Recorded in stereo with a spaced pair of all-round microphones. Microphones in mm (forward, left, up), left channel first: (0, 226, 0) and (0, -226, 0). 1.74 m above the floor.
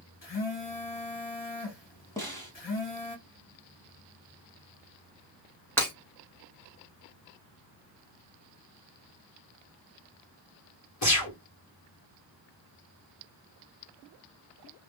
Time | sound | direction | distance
0.2 | a phone buzzing | 65° left (ahead or behind) | 1.0 m
2.2 | a snare drum | 5° left (ahead or behind) | 0.8 m
5.8 | breaking glass | 5° left (ahead or behind) | 1.5 m
11.0 | a gunshot | 40° left (ahead or behind) | 1.0 m